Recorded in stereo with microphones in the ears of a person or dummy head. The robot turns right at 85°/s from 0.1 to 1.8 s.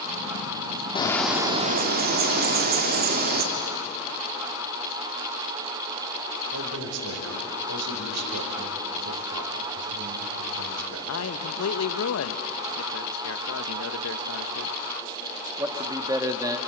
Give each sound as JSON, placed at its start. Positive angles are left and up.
{"t": 0.9, "sound": "a bird", "azimuth_deg": 155, "distance_m": 2.5}
{"t": 6.5, "sound": "a man speaking", "side_deg": -85, "distance_m": 5.0}
{"t": 11.1, "sound": "a man speaking", "side_deg": 70, "distance_m": 1.3}
{"t": 15.6, "sound": "a man speaking", "side_deg": -15, "distance_m": 1.4}